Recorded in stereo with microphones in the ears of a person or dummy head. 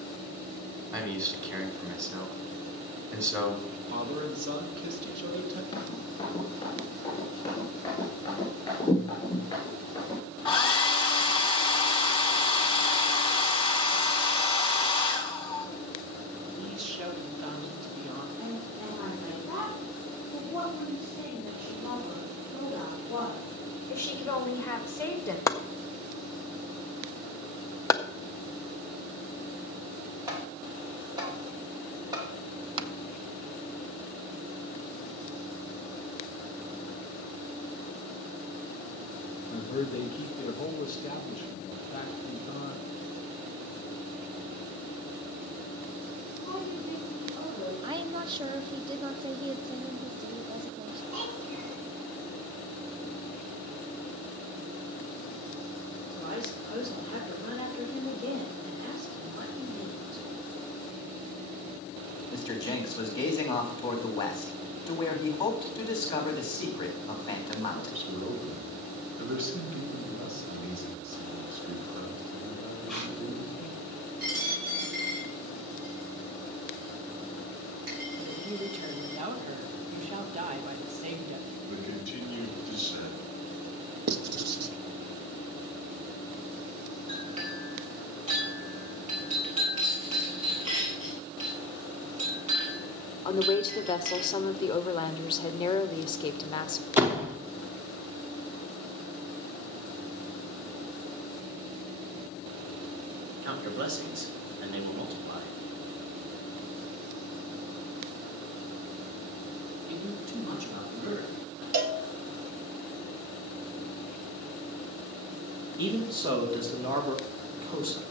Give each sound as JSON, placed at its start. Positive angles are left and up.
{"t": 0.9, "sound": "a man speaking", "side_deg": -15, "distance_m": 3.5}
{"t": 3.9, "sound": "a man speaking", "side_deg": -60, "distance_m": 2.5}
{"t": 5.7, "sound": "running footsteps", "side_deg": 25, "distance_m": 4.0}
{"t": 10.4, "sound": "a hair dryer", "side_deg": 25, "distance_m": 1.1}
{"t": 16.5, "sound": "a man speaking", "side_deg": -70, "distance_m": 2.0}
{"t": 18.4, "sound": "a woman speaking", "side_deg": -10, "distance_m": 4.0}
{"t": 23.9, "sound": "a woman speaking", "side_deg": 15, "distance_m": 1.9}
{"t": 25.5, "sound": "chopping", "side_deg": 15, "distance_m": 0.6}
{"t": 30.3, "sound": "tapping", "side_deg": -25, "distance_m": 1.5}
{"t": 32.8, "sound": "crushing", "side_deg": -25, "distance_m": 0.6}
{"t": 39.5, "sound": "a man speaking", "side_deg": 45, "distance_m": 1.6}
{"t": 46.4, "sound": "a woman speaking", "side_deg": 20, "distance_m": 7.5}
{"t": 47.8, "sound": "a woman speaking", "side_deg": -25, "distance_m": 0.8}
{"t": 51.1, "sound": "a child speaking", "side_deg": -60, "distance_m": 4.0}
{"t": 56.1, "sound": "a woman speaking", "side_deg": -50, "distance_m": 5.5}
{"t": 62.3, "sound": "a man speaking", "side_deg": 25, "distance_m": 2.5}
{"t": 67.8, "sound": "a man speaking", "side_deg": -70, "distance_m": 6.0}
{"t": 72.9, "sound": "tape being pulled", "side_deg": 0, "distance_m": 5.5}
{"t": 74.2, "sound": "a dropped coin", "side_deg": -70, "distance_m": 5.0}
{"t": 78.2, "sound": "a woman speaking", "side_deg": -40, "distance_m": 1.3}
{"t": 81.7, "sound": "a man speaking", "side_deg": -75, "distance_m": 6.5}
{"t": 84.1, "sound": "writing", "side_deg": -55, "distance_m": 0.8}
{"t": 87.1, "sound": "a clink", "side_deg": -45, "distance_m": 3.0}
{"t": 93.2, "sound": "a woman speaking", "side_deg": 30, "distance_m": 0.6}
{"t": 97.0, "sound": "a door slam", "side_deg": -10, "distance_m": 0.9}
{"t": 103.4, "sound": "a man speaking", "side_deg": -65, "distance_m": 2.0}
{"t": 109.9, "sound": "a man speaking", "side_deg": -75, "distance_m": 5.5}
{"t": 111.7, "sound": "a cowbell", "side_deg": -55, "distance_m": 1.3}
{"t": 115.8, "sound": "a man speaking", "side_deg": -25, "distance_m": 2.0}